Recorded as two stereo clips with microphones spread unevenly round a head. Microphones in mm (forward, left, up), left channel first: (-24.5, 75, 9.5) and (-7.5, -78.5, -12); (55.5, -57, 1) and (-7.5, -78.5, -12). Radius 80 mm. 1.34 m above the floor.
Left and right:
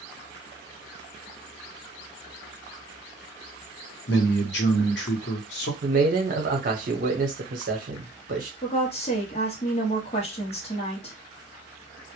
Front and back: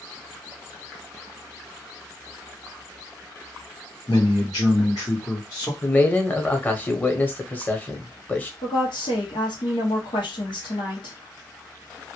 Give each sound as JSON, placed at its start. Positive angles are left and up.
{"t": 4.1, "sound": "a man speaking", "azimuth_deg": 75, "distance_m": 0.9}
{"t": 5.8, "sound": "a man speaking", "azimuth_deg": -50, "distance_m": 1.0}
{"t": 8.6, "sound": "a woman speaking", "azimuth_deg": 40, "distance_m": 0.8}